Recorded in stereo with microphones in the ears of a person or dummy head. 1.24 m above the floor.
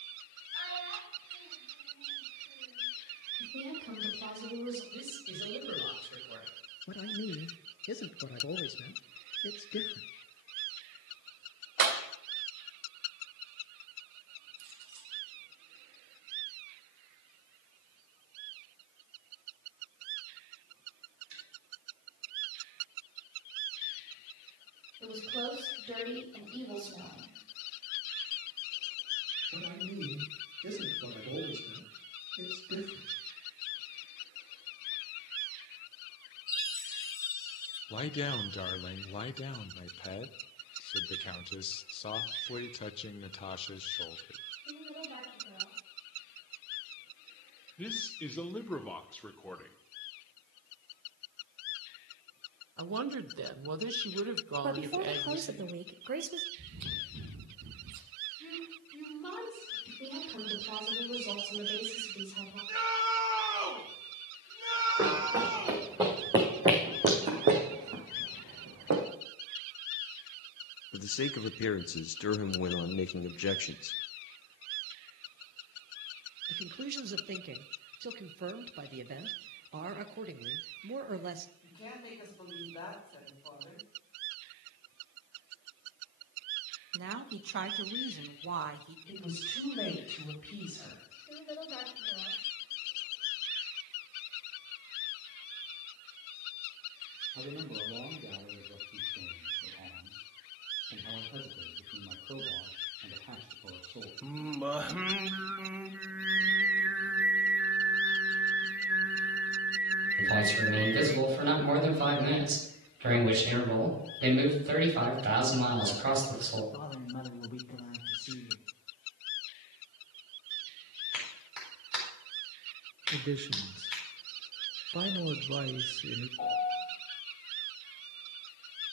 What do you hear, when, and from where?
0.5 s a child speaking: 65° right (ahead or behind), 4.5 m
3.4 s a woman speaking: 60° right (ahead or behind), 5.5 m
4.9 s a man speaking: 65° right (ahead or behind), 5 m
6.9 s a man speaking: 50° left (ahead or behind), 0.6 m
11.8 s breaking glass: 60° right (ahead or behind), 2.5 m
14.6 s a clink: 85° right, 3.5 m
21.3 s tapping: 75° right (ahead or behind), 3 m
25.0 s a woman speaking: 25° right (ahead or behind), 5.5 m
29.5 s a man speaking: 55° right (ahead or behind), 3 m
36.5 s a chime: 20° left (ahead or behind), 1.7 m
37.9 s a man speaking: 30° left (ahead or behind), 0.7 m
44.6 s a woman speaking: 40° right (ahead or behind), 7.5 m
47.8 s a man speaking: 10° left (ahead or behind), 0.9 m
52.8 s a woman speaking: 85° right, 0.9 m
54.6 s a woman speaking: 45° right (ahead or behind), 0.9 m
56.6 s chewing: 55° right (ahead or behind), 2.0 m
58.4 s a woman speaking: centre (ahead or behind), 3.5 m
59.9 s a woman speaking: 40° right (ahead or behind), 5 m
62.7 s a scream: 25° right (ahead or behind), 3 m
65.0 s running footsteps: 15° right (ahead or behind), 6 m; by 69.0 s 60° right (ahead or behind), 4 m
70.9 s a man speaking: 60° left (ahead or behind), 0.6 m
76.5 s a man speaking: 50° right (ahead or behind), 0.9 m
81.6 s a woman speaking: 25° left (ahead or behind), 4.5 m
86.9 s a woman speaking: 60° right (ahead or behind), 1.0 m
89.1 s a woman speaking: 10° left (ahead or behind), 5.5 m
91.3 s a woman speaking: 15° left (ahead or behind), 4.5 m
97.3 s a man speaking: 35° right (ahead or behind), 1.5 m
104.2 s singing: 10° right (ahead or behind), 0.8 m
110.2 s a man speaking: 55° right (ahead or behind), 6 m
116.7 s a man speaking: 40° left (ahead or behind), 1.0 m
121.1 s a clap: 5° right (ahead or behind), 4 m
123.1 s a man speaking: 55° right (ahead or behind), 0.7 m
126.4 s a piano: 35° left (ahead or behind), 4 m